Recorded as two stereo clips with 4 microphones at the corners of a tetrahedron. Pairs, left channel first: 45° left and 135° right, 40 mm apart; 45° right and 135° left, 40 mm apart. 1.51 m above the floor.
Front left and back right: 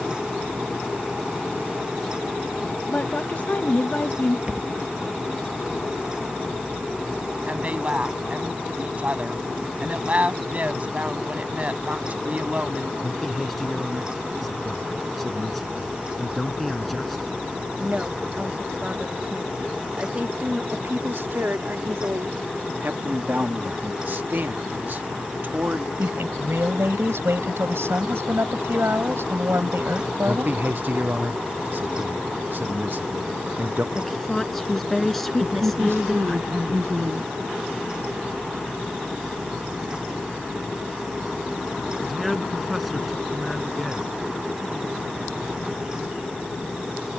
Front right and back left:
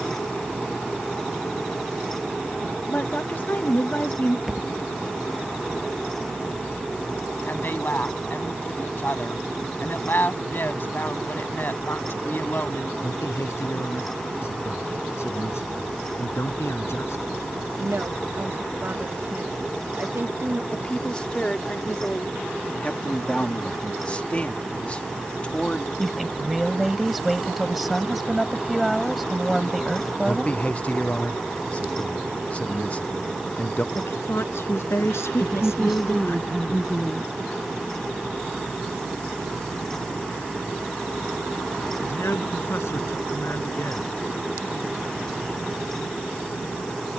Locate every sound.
2.9 s a woman speaking: 5° right
4.5 s a thud: 150° right
7.5 s a woman speaking: 85° right
13.0 s a man speaking: 45° right
17.8 s a woman speaking: 165° left
20.7 s a woman speaking: 110° right
22.8 s a man speaking: 105° right
26.0 s a woman speaking: 135° right
30.3 s a man speaking: 100° right
34.0 s a woman speaking: 40° right
35.4 s a woman speaking: 140° right
42.0 s a man speaking: 50° right